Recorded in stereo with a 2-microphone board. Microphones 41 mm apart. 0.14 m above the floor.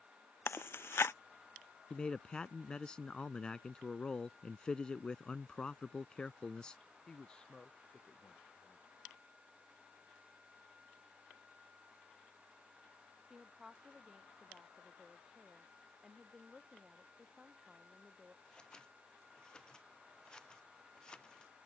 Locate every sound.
0.5 s chewing: 70° left (ahead or behind)
1.9 s a man speaking: 20° left (ahead or behind)
7.1 s a man speaking: 20° left (ahead or behind)
13.3 s a woman speaking: 10° right (ahead or behind)
18.4 s scissors: 20° left (ahead or behind)